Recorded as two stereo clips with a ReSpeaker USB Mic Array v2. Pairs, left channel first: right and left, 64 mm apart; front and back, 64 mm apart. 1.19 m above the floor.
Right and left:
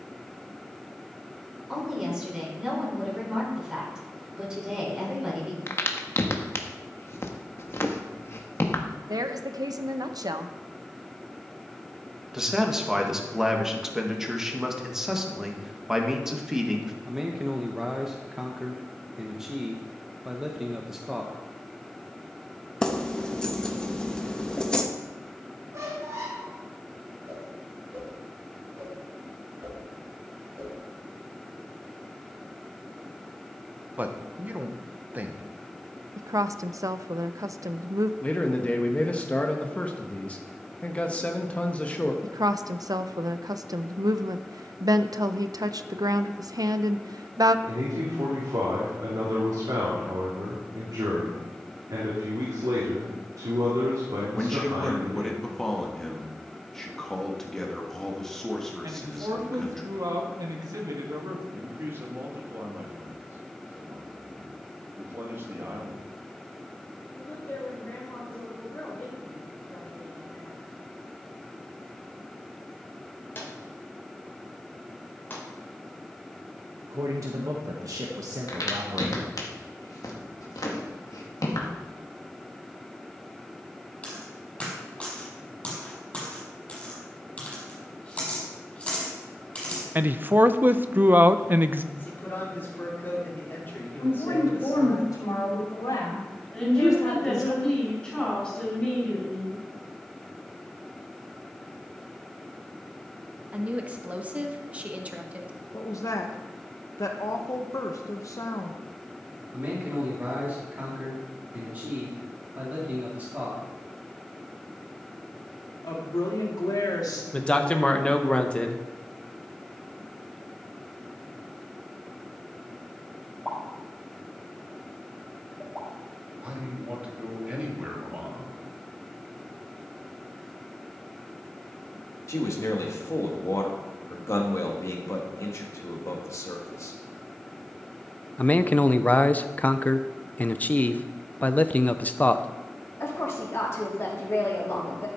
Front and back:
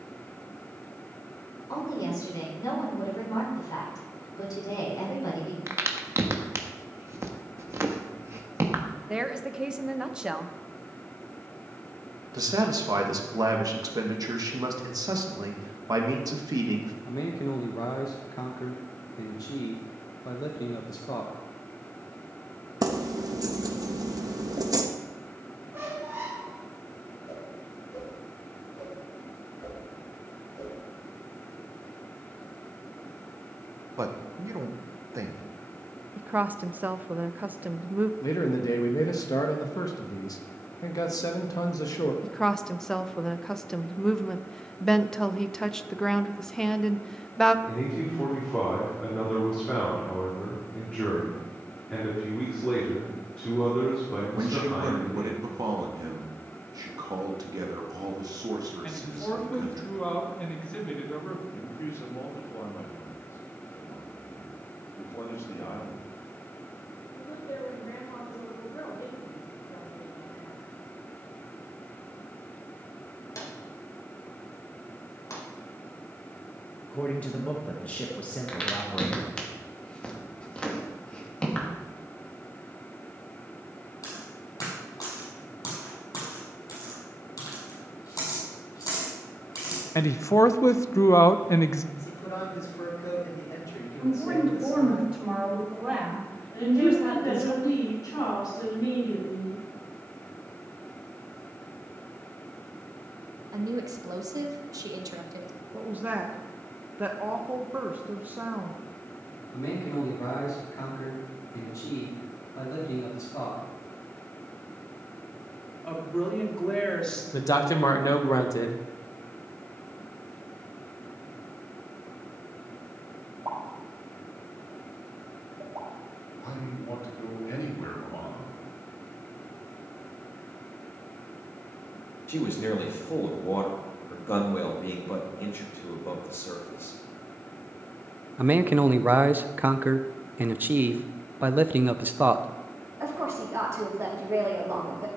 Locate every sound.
1.7 s a woman speaking: 15° left, 5 m
5.7 s a crack: 135° right, 1.1 m
9.1 s a woman speaking: 105° left, 0.8 m
12.3 s a man speaking: 175° left, 1.5 m
17.1 s a man speaking: 10° left, 0.9 m
22.8 s keys jangling: 165° right, 0.9 m
25.7 s a squeak: 130° left, 3 m
27.3 s a whoosh: 35° left, 5.5 m
34.0 s a man speaking: 155° left, 1.0 m
36.2 s a woman speaking: 120° left, 0.5 m
38.2 s a man speaking: 20° right, 1.0 m
42.2 s a woman speaking: 80° left, 0.6 m
47.6 s a man speaking: 75° left, 3 m
54.3 s a man speaking: 170° right, 1.4 m
58.8 s a man speaking: 70° left, 2 m
61.5 s a man speaking: 40° left, 2.5 m
67.1 s a woman speaking: 20° right, 3.5 m
73.3 s a drawer: 30° right, 3 m
76.9 s a man speaking: 65° left, 1.4 m
78.5 s a crack: 75° right, 2 m
84.0 s a dropped coin: 15° right, 5 m
90.0 s a man speaking: 35° left, 0.5 m
91.9 s a man speaking: 35° right, 3.5 m
94.0 s a woman speaking: 105° right, 4.5 m
96.5 s a woman speaking: 10° right, 5 m
103.5 s a woman speaking: 160° left, 1.2 m
105.7 s a woman speaking: 120° right, 1.0 m
109.5 s a man speaking: 30° left, 2.5 m
115.8 s a woman speaking: 75° right, 2.5 m
117.3 s a man speaking: 20° right, 1.1 m
123.5 s a pop: 170° right, 4.5 m
126.4 s a man speaking: 25° left, 3 m
132.3 s a man speaking: 50° right, 1.8 m
138.4 s a man speaking: 140° right, 0.5 m
143.0 s a woman speaking: 135° right, 3 m